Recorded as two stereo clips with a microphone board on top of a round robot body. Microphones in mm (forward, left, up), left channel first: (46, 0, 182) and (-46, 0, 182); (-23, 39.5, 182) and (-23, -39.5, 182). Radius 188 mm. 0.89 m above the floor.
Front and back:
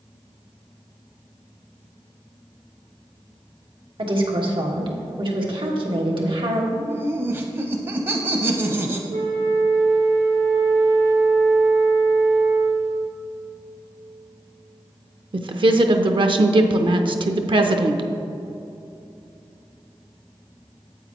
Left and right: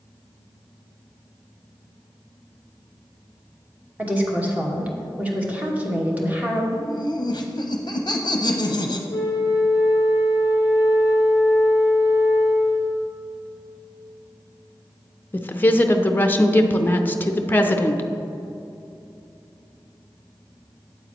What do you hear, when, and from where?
4.0 s a woman speaking: 160° right, 1.7 m
6.7 s laughter: 130° left, 0.8 m
9.1 s a flute: 140° left, 0.5 m
15.3 s a woman speaking: 155° left, 0.6 m